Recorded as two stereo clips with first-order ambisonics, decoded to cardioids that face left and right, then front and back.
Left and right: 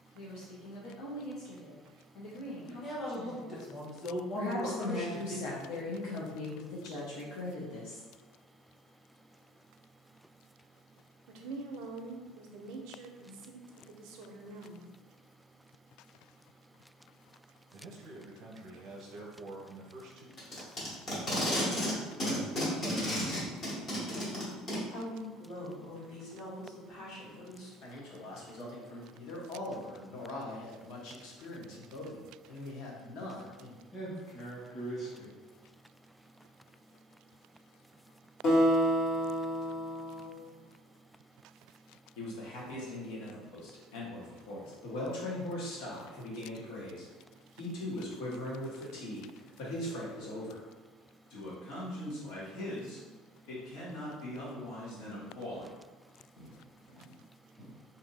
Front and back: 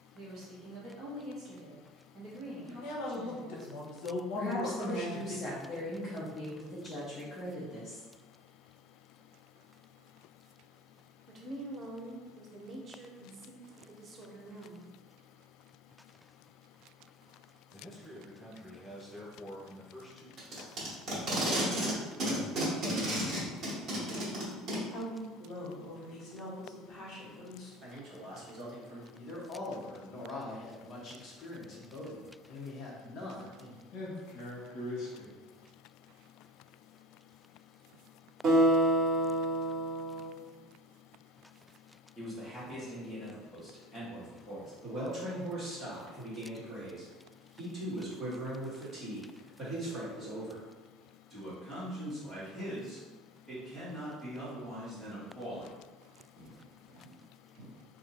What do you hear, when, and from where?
0.1 s a woman speaking: 115° left, 1.1 m
2.7 s a woman speaking: 20° left, 0.9 m
4.3 s a woman speaking: 80° left, 0.8 m
11.3 s a woman speaking: 115° right, 0.6 m
17.7 s a man speaking: 85° right, 0.8 m
20.4 s tape being pulled: 140° left, 1.1 m
24.9 s a woman speaking: 55° left, 1.4 m
27.8 s a man speaking: 120° left, 1.2 m
29.1 s a man speaking: 60° left, 0.9 m
33.9 s a man speaking: 30° left, 1.2 m
38.4 s a guitar: 120° left, 1.3 m
42.1 s a man speaking: 85° left, 1.1 m
44.8 s a man speaking: 115° left, 1.4 m
51.3 s a man speaking: 85° left, 1.4 m
56.4 s footsteps: 125° left, 1.5 m; by 57.8 s 170° right, 1.3 m